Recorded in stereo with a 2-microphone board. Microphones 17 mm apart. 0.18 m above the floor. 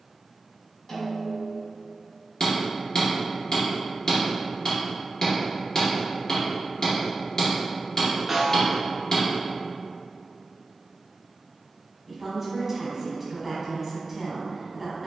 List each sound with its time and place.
0.9 s a snare drum: 30° left (ahead or behind), 1.9 m
2.4 s hammering: 50° left (ahead or behind), 1.7 m
8.3 s a snare drum: 35° right (ahead or behind), 0.6 m
12.1 s a woman speaking: 15° right (ahead or behind), 1.2 m